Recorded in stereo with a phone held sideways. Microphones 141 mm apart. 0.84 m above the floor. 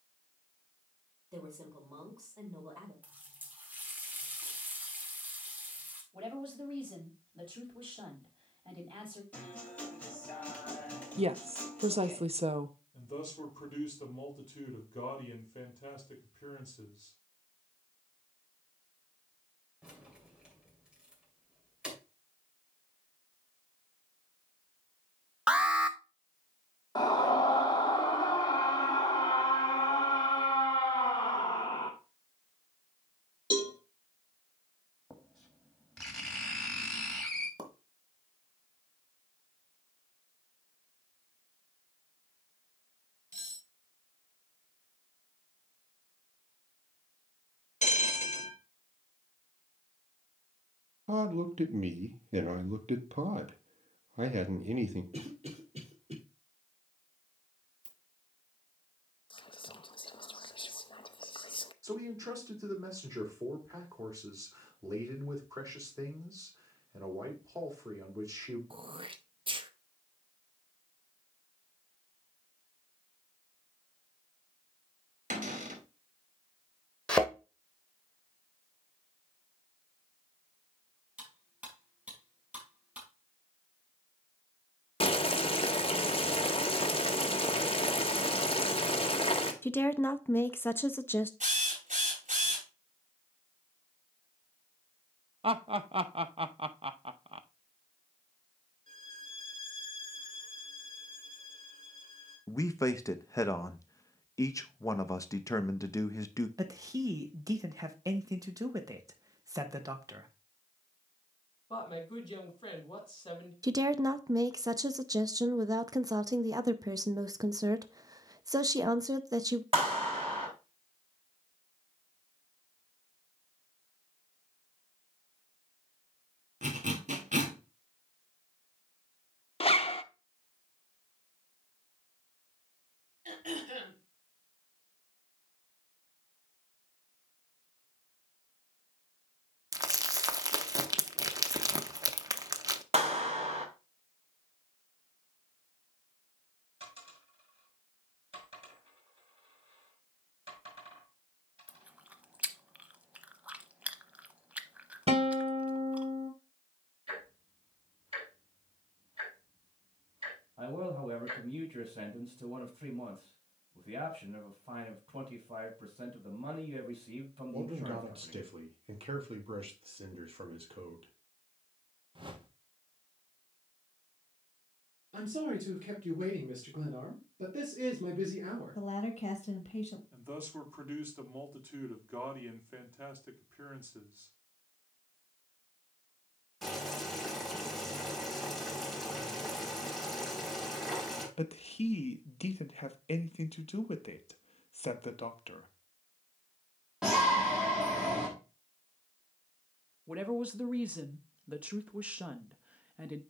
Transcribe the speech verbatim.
They were simple monks and noble abbots. Whatever was the reason, the truth was shunned, and in answer... Yes, precisely so. And thus were produced a multitude of gaudy and fantastic appearances. Pod looked at me, and I looked at Pod. I hadn't anything... So he entrusted to the messenger four pack horses, laden with precious things, and a white palfrey on which she... You dared not make such a suggestion. We faced it head on, each one of us determined to do his duty. But he didn't have anything to do with it, said the doctor. But my good young friend, what's seven... You dared not make such a suggestion without consulting the other person most concerned. So she answered that you... I will, however, commute your sentence to one of three months, with the option of a fine of twenty-five percent of the money you have received from the Walden insurance company. Walden nodded stiffly and carefully brushed the cinders from his coat. I'm sorry to have kept you waiting, Mister Glenarm, but this is my busy hour. The latter cast an impatient... And thus were produced a multitude of gaudy and fantastic appearances. But he didn't have anything to do with it, said the doctor. Whatever was the reason, the truth was shunned, and in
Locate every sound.
1.3 s a woman speaking: 30° right (ahead or behind), 5 m
3.0 s a running tap: 15° right (ahead or behind), 1.6 m
6.1 s a woman speaking: 40° right (ahead or behind), 5 m
9.3 s a guitar: 10° left (ahead or behind), 3 m
11.2 s a woman speaking: 50° right (ahead or behind), 0.7 m
12.9 s a man speaking: 40° left (ahead or behind), 1.9 m
19.8 s keys jangling: 5° right (ahead or behind), 2.5 m
25.5 s an alarm: 10° right (ahead or behind), 0.8 m
26.9 s a scream: 30° left (ahead or behind), 1.6 m
33.5 s a cowbell: 35° right (ahead or behind), 5 m
35.1 s writing: 5° left (ahead or behind), 1.9 m
37.6 s a pop: 30° right (ahead or behind), 1.5 m
43.3 s cutlery clinking: 25° right (ahead or behind), 4 m
47.8 s a bell: 60° left (ahead or behind), 1.1 m
51.1 s a man speaking: 60° right (ahead or behind), 1.0 m
55.1 s a cough: 55° right (ahead or behind), 2 m
57.8 s a ringtone: 30° right (ahead or behind), 4.5 m
59.3 s whispering: 40° left (ahead or behind), 0.5 m
61.8 s a man speaking: 25° right (ahead or behind), 2.5 m
68.7 s throat clearing: 40° right (ahead or behind), 0.7 m
75.3 s a cupboard door: 75° right (ahead or behind), 2.5 m
77.1 s a thud: 5° left (ahead or behind), 1.5 m
81.2 s cutlery clinking: 10° right (ahead or behind), 5 m
85.0 s boiling: 45° left (ahead or behind), 0.9 m
89.6 s a woman speaking: 15° left (ahead or behind), 0.5 m
91.4 s a drill: 65° right (ahead or behind), 3 m
95.4 s laughter: 45° right (ahead or behind), 0.7 m
98.9 s a violin: 65° right (ahead or behind), 1.8 m
102.5 s a man speaking: 25° left (ahead or behind), 0.6 m
106.6 s a man speaking: 25° right (ahead or behind), 0.9 m
111.7 s a woman speaking: 35° left (ahead or behind), 3 m
113.6 s a woman speaking: 30° right (ahead or behind), 0.5 m
119.7 s a clap: 40° right (ahead or behind), 5.5 m
126.6 s a zipper: 65° right (ahead or behind), 1.5 m
129.6 s a zipper: 45° left (ahead or behind), 0.5 m
133.2 s throat clearing: 75° right (ahead or behind), 2.5 m
139.7 s crumpling: 25° right (ahead or behind), 0.6 m
142.9 s a clap: 55° right (ahead or behind), 1.9 m
146.8 s a dropped coin: 45° right (ahead or behind), 5.5 m
151.7 s chewing: 10° right (ahead or behind), 0.7 m
155.1 s a guitar: 50° right (ahead or behind), 1.8 m
157.1 s ticking: 40° right (ahead or behind), 5 m
160.6 s a man speaking: 45° right (ahead or behind), 2.5 m
167.5 s a man speaking: 45° right (ahead or behind), 1.4 m
172.2 s a whoosh: 40° right (ahead or behind), 1.0 m
175.1 s a man speaking: 75° right (ahead or behind), 1.9 m
178.8 s a woman speaking: 55° left (ahead or behind), 1.2 m
180.1 s a man speaking: 15° right (ahead or behind), 1.7 m
186.6 s boiling: centre (ahead or behind), 3.5 m
191.4 s a man speaking: 50° left (ahead or behind), 0.7 m
197.0 s a shout: 5° right (ahead or behind), 1.4 m
200.1 s a woman speaking: 10° right (ahead or behind), 0.9 m